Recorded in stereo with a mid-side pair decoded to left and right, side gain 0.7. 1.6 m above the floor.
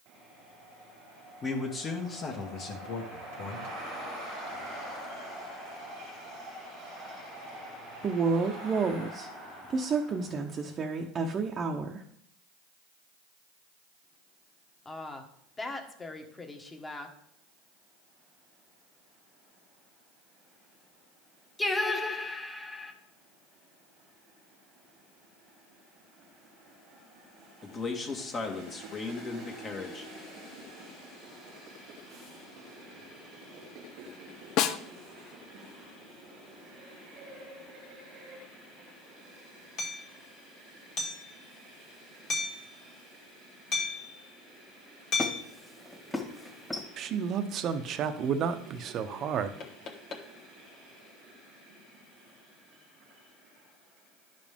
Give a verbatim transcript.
We would soon settle this important point. The world rolls. The circumstances vary every hour. Ah, that's very pretty, she laughed. A glacial silence reigned in the carriage. If she loved some chap, it would not be so hard.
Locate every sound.
1.4 s a man speaking: 30° left, 1.5 m; by 3.8 s 75° left, 1.8 m
8.0 s a woman speaking: 30° right, 0.9 m
14.8 s a woman speaking: 20° left, 1.4 m
21.6 s singing: 10° left, 1.0 m
27.6 s a man speaking: 35° left, 1.6 m
34.6 s a snare drum: 60° left, 0.6 m
39.8 s hammering: 45° left, 1.9 m
45.2 s a squeak: 10° left, 1.7 m
47.0 s a man speaking: 45° right, 0.9 m
49.6 s knocking: 50° left, 1.3 m